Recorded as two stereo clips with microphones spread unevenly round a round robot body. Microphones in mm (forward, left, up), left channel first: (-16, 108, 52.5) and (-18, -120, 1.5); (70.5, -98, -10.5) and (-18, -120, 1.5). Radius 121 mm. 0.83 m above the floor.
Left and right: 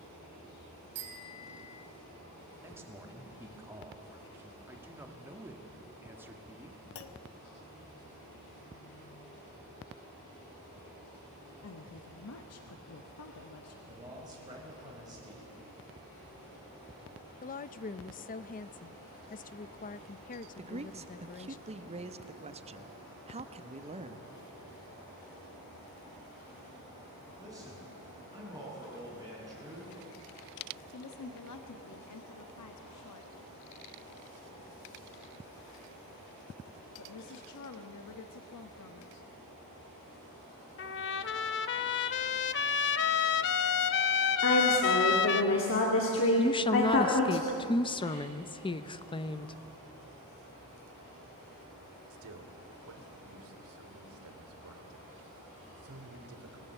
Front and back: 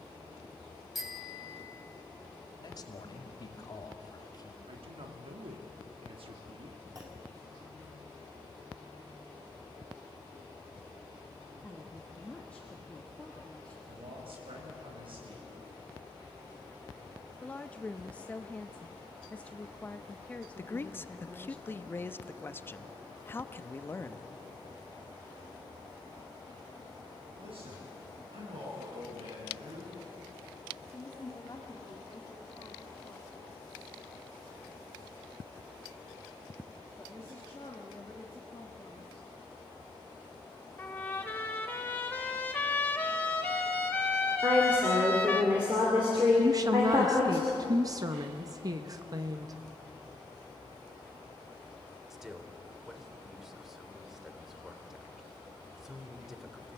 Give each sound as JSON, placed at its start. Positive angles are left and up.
{"t": 0.9, "sound": "a bicycle bell", "azimuth_deg": -80, "distance_m": 3.5}
{"t": 2.6, "sound": "a man speaking", "azimuth_deg": -15, "distance_m": 2.5}
{"t": 4.7, "sound": "a man speaking", "azimuth_deg": -165, "distance_m": 1.8}
{"t": 7.0, "sound": "a clunk", "azimuth_deg": 120, "distance_m": 1.1}
{"t": 11.6, "sound": "a woman speaking", "azimuth_deg": 90, "distance_m": 1.0}
{"t": 13.9, "sound": "a man speaking", "azimuth_deg": -160, "distance_m": 5.5}
{"t": 17.4, "sound": "a woman speaking", "azimuth_deg": 55, "distance_m": 0.5}
{"t": 20.6, "sound": "a man speaking", "azimuth_deg": -45, "distance_m": 1.0}
{"t": 27.4, "sound": "a man speaking", "azimuth_deg": -165, "distance_m": 9.5}
{"t": 30.9, "sound": "a woman speaking", "azimuth_deg": 80, "distance_m": 1.4}
{"t": 37.0, "sound": "a woman speaking", "azimuth_deg": 80, "distance_m": 1.2}
{"t": 40.8, "sound": "a trumpet", "azimuth_deg": 90, "distance_m": 0.8}
{"t": 44.4, "sound": "a woman speaking", "azimuth_deg": 125, "distance_m": 2.5}
{"t": 46.4, "sound": "a woman speaking", "azimuth_deg": 160, "distance_m": 0.8}
{"t": 52.1, "sound": "a man speaking", "azimuth_deg": -80, "distance_m": 3.0}